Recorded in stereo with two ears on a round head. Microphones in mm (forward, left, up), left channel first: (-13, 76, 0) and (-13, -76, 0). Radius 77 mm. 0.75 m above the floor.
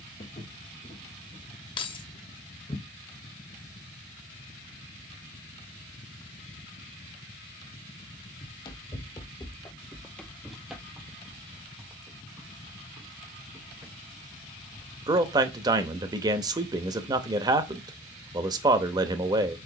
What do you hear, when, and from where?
0.2 s footsteps: 35° left (ahead or behind), 2.5 m; by 2.8 s 30° left (ahead or behind), 4 m
1.8 s keys jangling: 30° left (ahead or behind), 0.9 m
8.4 s running footsteps: 30° left (ahead or behind), 1.1 m; by 14.9 s 20° right (ahead or behind), 3 m
15.1 s a man speaking: 25° right (ahead or behind), 0.7 m